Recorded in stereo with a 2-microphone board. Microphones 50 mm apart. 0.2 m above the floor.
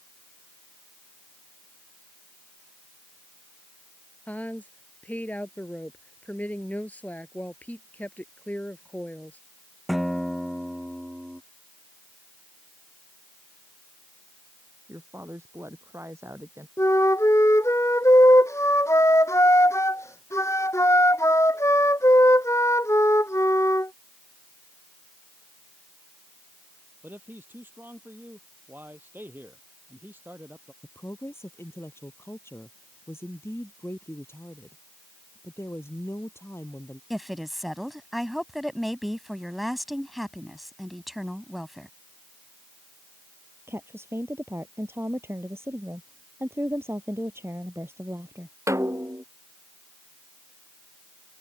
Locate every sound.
4.3 s a woman speaking: 30° left (ahead or behind)
9.9 s a guitar: centre (ahead or behind)
14.9 s a woman speaking: 65° right (ahead or behind)
16.8 s a flute: 75° left (ahead or behind)
27.0 s a man speaking: 40° right (ahead or behind)
30.8 s a woman speaking: 55° left (ahead or behind)
37.1 s a woman speaking: 5° right (ahead or behind)
43.7 s a woman speaking: 55° right (ahead or behind)
48.7 s a snare drum: 80° right